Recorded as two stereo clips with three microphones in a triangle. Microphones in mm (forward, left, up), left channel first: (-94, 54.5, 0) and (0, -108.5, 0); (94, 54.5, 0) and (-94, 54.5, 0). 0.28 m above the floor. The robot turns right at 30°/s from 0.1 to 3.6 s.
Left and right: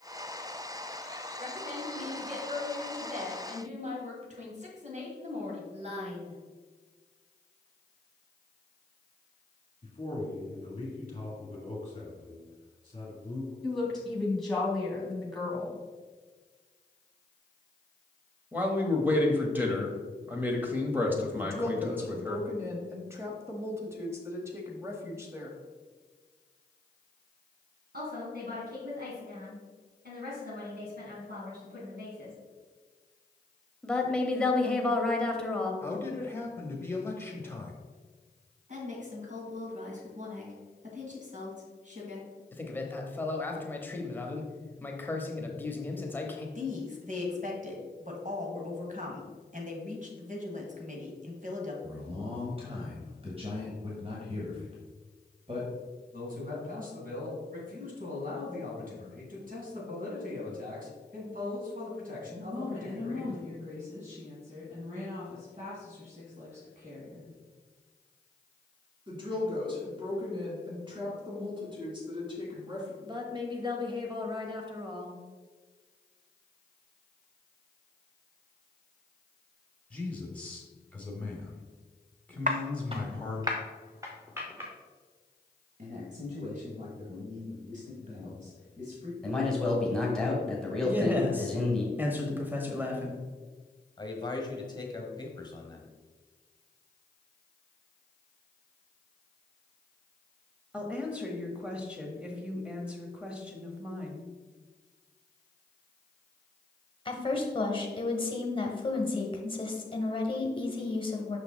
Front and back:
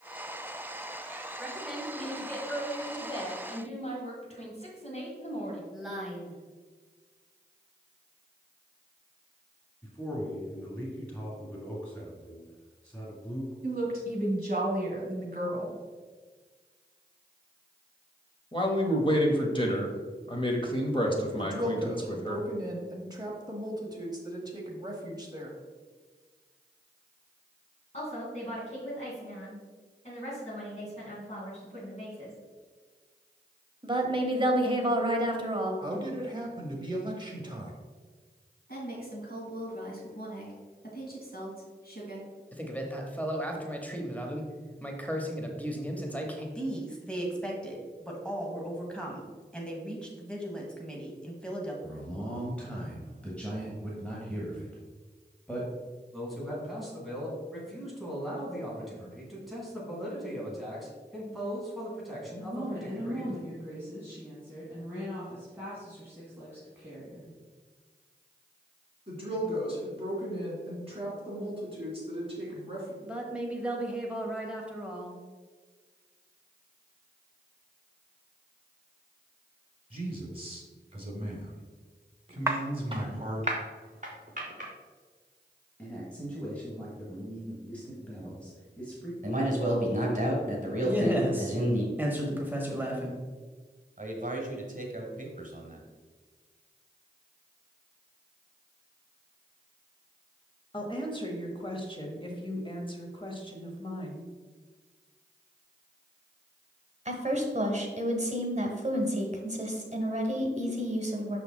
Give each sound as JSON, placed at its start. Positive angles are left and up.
{"t": 1.4, "sound": "a woman speaking", "azimuth_deg": -100, "distance_m": 1.6}
{"t": 5.7, "sound": "a woman speaking", "azimuth_deg": -90, "distance_m": 1.5}
{"t": 9.8, "sound": "a man speaking", "azimuth_deg": 65, "distance_m": 2.0}
{"t": 13.6, "sound": "a woman speaking", "azimuth_deg": -155, "distance_m": 2.5}
{"t": 18.5, "sound": "a man speaking", "azimuth_deg": 5, "distance_m": 1.1}
{"t": 21.4, "sound": "a woman speaking", "azimuth_deg": -125, "distance_m": 1.2}
{"t": 27.9, "sound": "a woman speaking", "azimuth_deg": -45, "distance_m": 3.0}
{"t": 33.8, "sound": "a woman speaking", "azimuth_deg": -160, "distance_m": 1.0}
{"t": 35.8, "sound": "a man speaking", "azimuth_deg": 180, "distance_m": 1.3}
{"t": 38.7, "sound": "a woman speaking", "azimuth_deg": -20, "distance_m": 2.5}
{"t": 42.5, "sound": "a man speaking", "azimuth_deg": 65, "distance_m": 0.9}
{"t": 46.5, "sound": "a woman speaking", "azimuth_deg": -85, "distance_m": 1.4}
{"t": 51.8, "sound": "a man speaking", "azimuth_deg": -80, "distance_m": 1.3}
{"t": 56.1, "sound": "a man speaking", "azimuth_deg": -90, "distance_m": 2.5}
{"t": 62.4, "sound": "a woman speaking", "azimuth_deg": -105, "distance_m": 1.9}
{"t": 69.1, "sound": "a woman speaking", "azimuth_deg": -125, "distance_m": 3.0}
{"t": 73.0, "sound": "a woman speaking", "azimuth_deg": -100, "distance_m": 1.1}
{"t": 79.9, "sound": "a man speaking", "azimuth_deg": -165, "distance_m": 1.3}
{"t": 82.5, "sound": "footsteps", "azimuth_deg": -105, "distance_m": 0.9}
{"t": 85.8, "sound": "a man speaking", "azimuth_deg": -80, "distance_m": 1.6}
{"t": 89.2, "sound": "a man speaking", "azimuth_deg": -155, "distance_m": 1.8}
{"t": 90.8, "sound": "a man speaking", "azimuth_deg": -120, "distance_m": 1.0}
{"t": 94.0, "sound": "a man speaking", "azimuth_deg": 175, "distance_m": 1.2}
{"t": 100.7, "sound": "a woman speaking", "azimuth_deg": 15, "distance_m": 1.1}
{"t": 107.0, "sound": "a woman speaking", "azimuth_deg": 165, "distance_m": 1.1}